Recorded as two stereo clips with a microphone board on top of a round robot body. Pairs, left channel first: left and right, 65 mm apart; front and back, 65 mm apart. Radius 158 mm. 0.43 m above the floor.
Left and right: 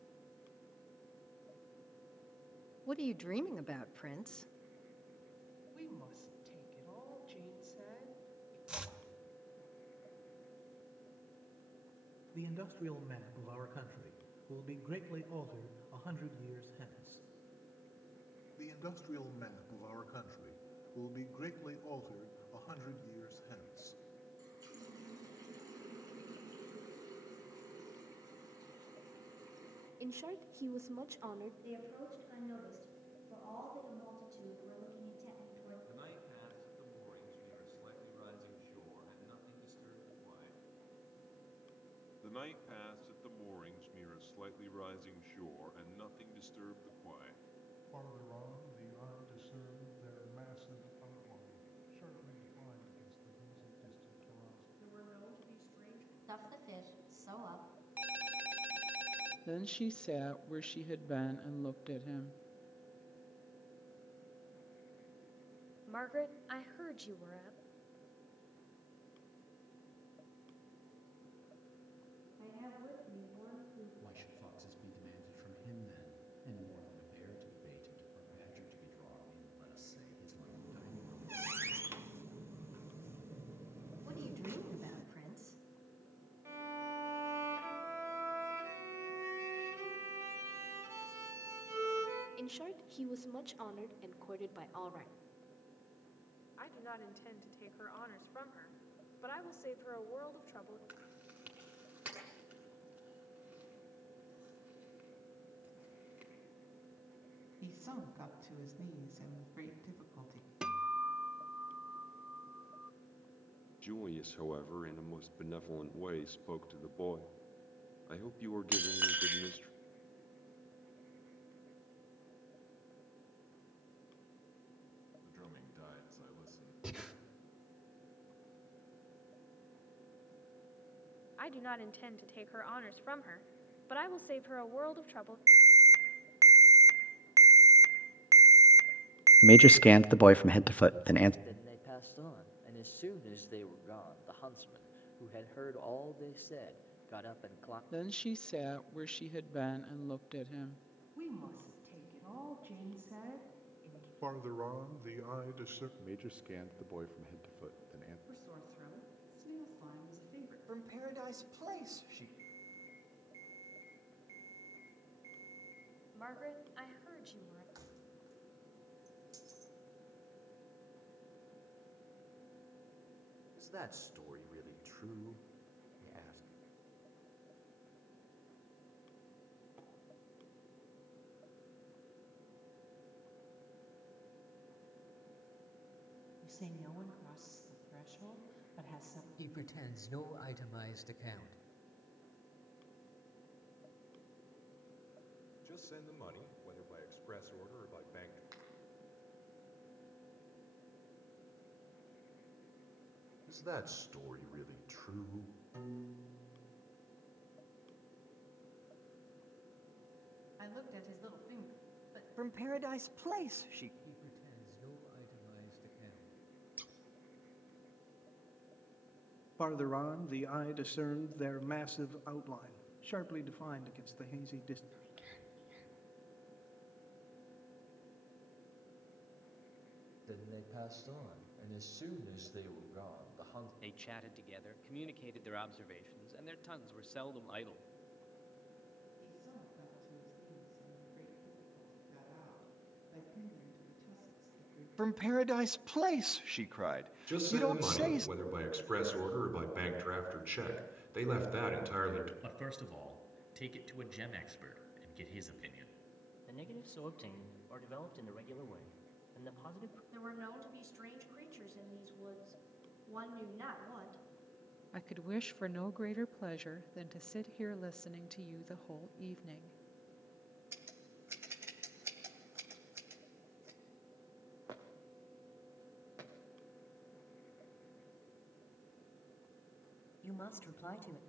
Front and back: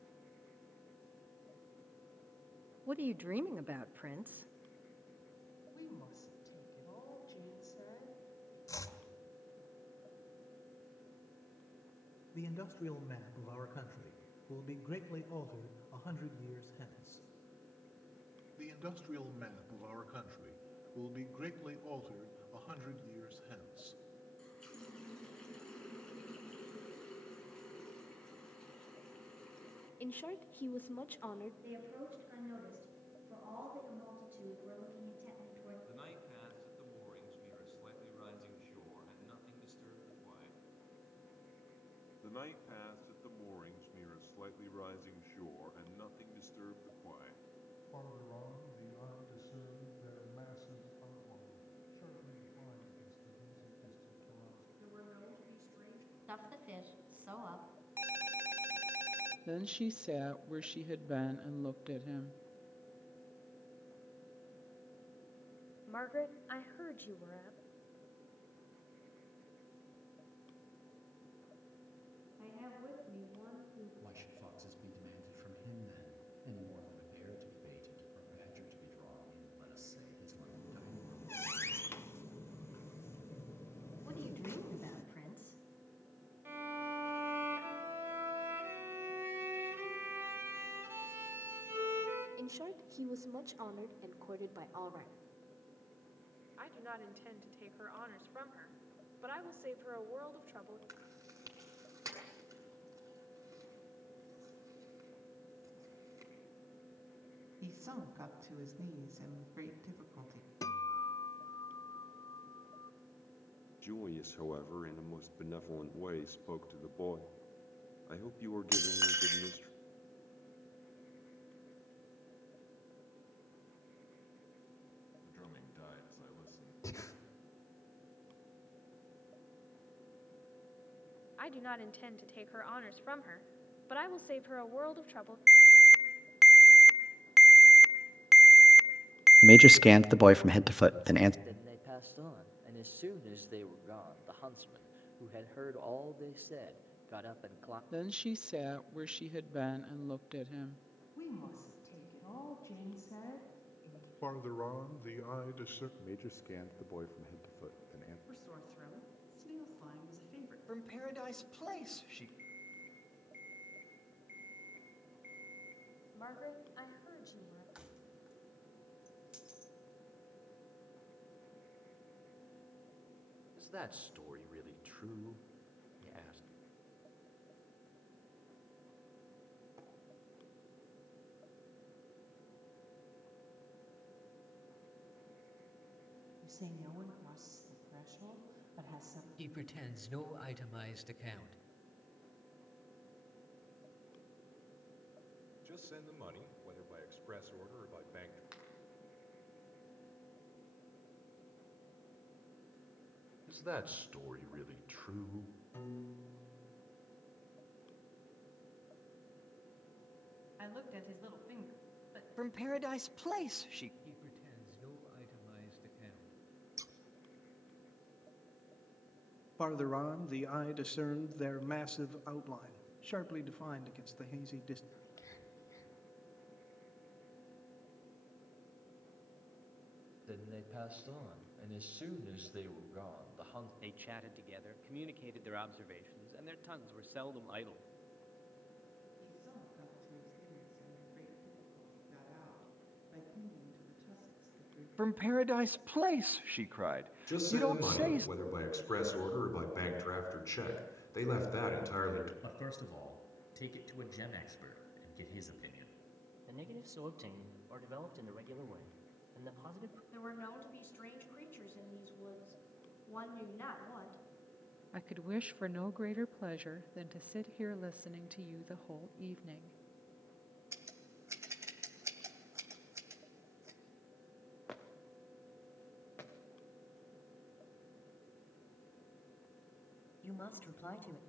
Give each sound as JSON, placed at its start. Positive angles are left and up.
{"t": 2.9, "sound": "a woman speaking", "azimuth_deg": 155, "distance_m": 1.0}
{"t": 5.7, "sound": "a woman speaking", "azimuth_deg": -15, "distance_m": 3.0}
{"t": 8.7, "sound": "chopping", "azimuth_deg": -15, "distance_m": 2.0}
{"t": 12.3, "sound": "a man speaking", "azimuth_deg": -45, "distance_m": 2.0}
{"t": 18.6, "sound": "a man speaking", "azimuth_deg": 120, "distance_m": 1.8}
{"t": 24.4, "sound": "a running tap", "azimuth_deg": -75, "distance_m": 5.0}
{"t": 30.0, "sound": "a woman speaking", "azimuth_deg": -55, "distance_m": 1.4}
{"t": 31.6, "sound": "a woman speaking", "azimuth_deg": -120, "distance_m": 9.5}
{"t": 35.9, "sound": "a man speaking", "azimuth_deg": -85, "distance_m": 6.5}
{"t": 42.2, "sound": "a man speaking", "azimuth_deg": 10, "distance_m": 1.6}
{"t": 47.9, "sound": "a man speaking", "azimuth_deg": -15, "distance_m": 3.5}
{"t": 54.8, "sound": "a woman speaking", "azimuth_deg": -135, "distance_m": 6.5}
{"t": 56.3, "sound": "a woman speaking", "azimuth_deg": -115, "distance_m": 4.5}
{"t": 58.0, "sound": "a ringtone", "azimuth_deg": -145, "distance_m": 0.9}
{"t": 59.5, "sound": "a woman speaking", "azimuth_deg": 135, "distance_m": 1.0}
{"t": 65.9, "sound": "a woman speaking", "azimuth_deg": -5, "distance_m": 1.4}
{"t": 72.4, "sound": "a woman speaking", "azimuth_deg": -115, "distance_m": 5.0}
{"t": 74.0, "sound": "a man speaking", "azimuth_deg": -140, "distance_m": 6.0}
{"t": 80.4, "sound": "a squeak", "azimuth_deg": -45, "distance_m": 1.5}
{"t": 84.0, "sound": "a woman speaking", "azimuth_deg": -60, "distance_m": 5.5}
{"t": 86.5, "sound": "a violin", "azimuth_deg": -130, "distance_m": 3.5}
{"t": 92.4, "sound": "a woman speaking", "azimuth_deg": 180, "distance_m": 1.8}
{"t": 96.6, "sound": "a woman speaking", "azimuth_deg": 130, "distance_m": 2.0}
{"t": 100.9, "sound": "chewing", "azimuth_deg": -150, "distance_m": 7.0}
{"t": 107.6, "sound": "a woman speaking", "azimuth_deg": -140, "distance_m": 5.0}
{"t": 110.6, "sound": "a guitar", "azimuth_deg": -15, "distance_m": 0.7}
{"t": 113.8, "sound": "a man speaking", "azimuth_deg": 30, "distance_m": 1.1}
{"t": 118.7, "sound": "dishes clattering", "azimuth_deg": -150, "distance_m": 0.7}
{"t": 125.2, "sound": "a man speaking", "azimuth_deg": -55, "distance_m": 3.5}
{"t": 126.8, "sound": "breathing", "azimuth_deg": -15, "distance_m": 2.5}
{"t": 131.4, "sound": "a woman speaking", "azimuth_deg": 50, "distance_m": 1.0}
{"t": 135.5, "sound": "an alarm", "azimuth_deg": -95, "distance_m": 1.1}
{"t": 139.4, "sound": "a man speaking", "azimuth_deg": 105, "distance_m": 0.9}
{"t": 141.4, "sound": "a man speaking", "azimuth_deg": 135, "distance_m": 1.3}
{"t": 147.9, "sound": "a woman speaking", "azimuth_deg": 135, "distance_m": 0.8}
{"t": 151.2, "sound": "a woman speaking", "azimuth_deg": -35, "distance_m": 4.0}
{"t": 154.2, "sound": "a man speaking", "azimuth_deg": -50, "distance_m": 2.0}
{"t": 156.0, "sound": "a man speaking", "azimuth_deg": -25, "distance_m": 1.2}
{"t": 158.3, "sound": "a woman speaking", "azimuth_deg": -85, "distance_m": 6.0}
{"t": 160.7, "sound": "a man speaking", "azimuth_deg": -80, "distance_m": 3.0}
{"t": 162.4, "sound": "an alarm clock", "azimuth_deg": -120, "distance_m": 3.5}
{"t": 166.1, "sound": "a woman speaking", "azimuth_deg": -5, "distance_m": 3.0}
{"t": 167.8, "sound": "keys jangling", "azimuth_deg": -105, "distance_m": 2.0}
{"t": 173.6, "sound": "a man speaking", "azimuth_deg": -115, "distance_m": 2.5}
{"t": 179.8, "sound": "a splash", "azimuth_deg": -155, "distance_m": 4.0}
{"t": 186.4, "sound": "a woman speaking", "azimuth_deg": 180, "distance_m": 4.0}
{"t": 189.4, "sound": "a man speaking", "azimuth_deg": 90, "distance_m": 1.8}
{"t": 195.7, "sound": "a man speaking", "azimuth_deg": 135, "distance_m": 3.0}
{"t": 198.5, "sound": "a finger snap", "azimuth_deg": -105, "distance_m": 6.5}
{"t": 203.5, "sound": "a man speaking", "azimuth_deg": -115, "distance_m": 2.5}
{"t": 205.7, "sound": "a piano", "azimuth_deg": -50, "distance_m": 3.5}
{"t": 210.6, "sound": "a woman speaking", "azimuth_deg": -120, "distance_m": 4.5}
{"t": 212.4, "sound": "a man speaking", "azimuth_deg": -100, "distance_m": 1.0}
{"t": 214.0, "sound": "a man speaking", "azimuth_deg": -110, "distance_m": 2.5}
{"t": 216.8, "sound": "scissors", "azimuth_deg": -155, "distance_m": 1.0}
{"t": 219.6, "sound": "a man speaking", "azimuth_deg": 60, "distance_m": 1.5}
{"t": 224.9, "sound": "whispering", "azimuth_deg": -30, "distance_m": 3.5}
{"t": 230.3, "sound": "a man speaking", "azimuth_deg": -115, "distance_m": 3.5}
{"t": 233.8, "sound": "a man speaking", "azimuth_deg": 155, "distance_m": 1.3}
{"t": 239.2, "sound": "a woman speaking", "azimuth_deg": -115, "distance_m": 7.5}
{"t": 245.0, "sound": "a man speaking", "azimuth_deg": -165, "distance_m": 1.0}
{"t": 247.3, "sound": "a man speaking", "azimuth_deg": -35, "distance_m": 6.0}
{"t": 252.4, "sound": "a man speaking", "azimuth_deg": -10, "distance_m": 3.5}
{"t": 256.5, "sound": "a man speaking", "azimuth_deg": 155, "distance_m": 2.5}
{"t": 260.1, "sound": "a woman speaking", "azimuth_deg": -55, "distance_m": 6.0}
{"t": 264.9, "sound": "a woman speaking", "azimuth_deg": 150, "distance_m": 0.9}
{"t": 270.7, "sound": "scissors", "azimuth_deg": -140, "distance_m": 2.0}
{"t": 274.7, "sound": "footsteps", "azimuth_deg": -80, "distance_m": 2.5}
{"t": 280.2, "sound": "a woman speaking", "azimuth_deg": 45, "distance_m": 1.9}